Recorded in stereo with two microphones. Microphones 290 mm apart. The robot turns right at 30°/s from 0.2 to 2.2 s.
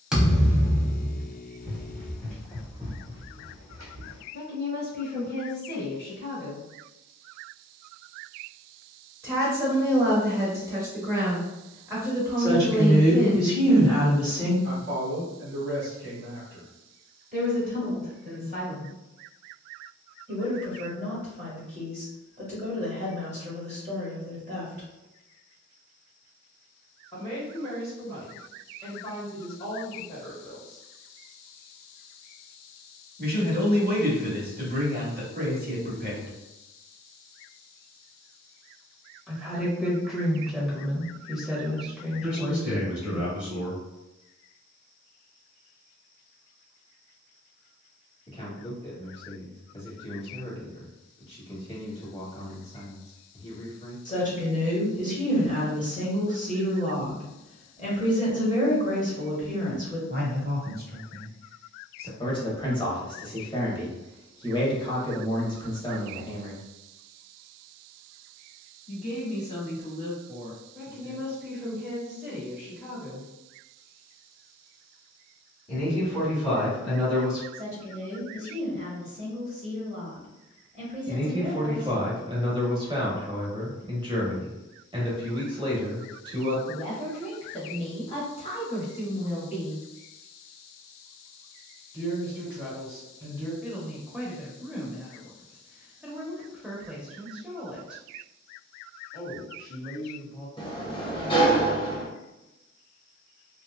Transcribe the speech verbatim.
Reckon you must be from Kansas City or Chicago. Tad suddenly allowed the head to touch the ground, after the pony's Such a lame canoe fin is human out of a sink. I followed, and the rest came after. There was a tumult, then silence. He would have preferred not to find the keys, but to go to the headmaster with a story of their theft. A man who marries for money and finds it is all in Confederate bills. Vishu had only waited for this to bring out the phrase he had prepared. "I've had a good dream, gentlemen," he said in a strange Just voice. Just mistake, Mister Vavasor. The Count looked at Mercedes as if to interrogate her, but she continued to walk on in silence, and he refrained. Such a canoe is hewn out of a single cedar log, and presents a very graceful appearance with... Mine hath often struck me. Over to the Prince office to see Ferrenby. He waved a copy of the morning's Princetonian at Amory. You gave me something to live for. Reckon you must be from Kansas City or Chicago. In eighteen forty-five, another was... Such a canoe is hewn out of a single cedar log, and presents In eighteen forty-five, a very another was found, however, in Germany, and a few weeks later, two other... Whoever drinks of me, a tiger soon will be. Dear Mister Traddles, and dear... It'll need quite a bit of room afterwards, and we're looking for a place to install it. Oh, she lays it upon...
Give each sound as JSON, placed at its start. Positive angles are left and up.
{"t": 0.1, "sound": "a thud", "azimuth_deg": 0, "distance_m": 1.0}
{"t": 1.6, "sound": "running footsteps", "side_deg": 0, "distance_m": 1.8}
{"t": 4.3, "sound": "a woman speaking", "side_deg": 35, "distance_m": 1.9}
{"t": 9.2, "sound": "a woman speaking", "side_deg": -10, "distance_m": 1.0}
{"t": 12.4, "sound": "a woman speaking", "side_deg": 15, "distance_m": 1.9}
{"t": 14.6, "sound": "a man speaking", "side_deg": 40, "distance_m": 1.9}
{"t": 17.3, "sound": "a woman speaking", "side_deg": -30, "distance_m": 1.4}
{"t": 20.3, "sound": "a woman speaking", "side_deg": -25, "distance_m": 1.4}
{"t": 27.1, "sound": "a woman speaking", "side_deg": 20, "distance_m": 1.2}
{"t": 33.2, "sound": "a man speaking", "side_deg": -35, "distance_m": 1.1}
{"t": 39.3, "sound": "a woman speaking", "side_deg": 0, "distance_m": 1.1}
{"t": 42.2, "sound": "a man speaking", "side_deg": -5, "distance_m": 1.7}
{"t": 48.3, "sound": "a man speaking", "side_deg": 25, "distance_m": 1.7}
{"t": 54.0, "sound": "a woman speaking", "side_deg": 25, "distance_m": 1.2}
{"t": 60.1, "sound": "a man speaking", "side_deg": -35, "distance_m": 1.0}
{"t": 62.2, "sound": "a man speaking", "side_deg": 15, "distance_m": 1.1}
{"t": 68.9, "sound": "a woman speaking", "side_deg": 25, "distance_m": 1.9}
{"t": 70.8, "sound": "a woman speaking", "side_deg": -5, "distance_m": 1.4}
{"t": 75.7, "sound": "a man speaking", "side_deg": 15, "distance_m": 1.7}
{"t": 77.5, "sound": "a woman speaking", "side_deg": -25, "distance_m": 1.2}
{"t": 81.1, "sound": "a man speaking", "side_deg": -15, "distance_m": 1.0}
{"t": 86.7, "sound": "a woman speaking", "side_deg": 20, "distance_m": 1.2}
{"t": 91.9, "sound": "a man speaking", "side_deg": 5, "distance_m": 2.0}
{"t": 93.6, "sound": "a woman speaking", "side_deg": -5, "distance_m": 0.9}
{"t": 99.1, "sound": "a man speaking", "side_deg": 15, "distance_m": 1.9}
{"t": 100.6, "sound": "a sliding door", "side_deg": 20, "distance_m": 0.6}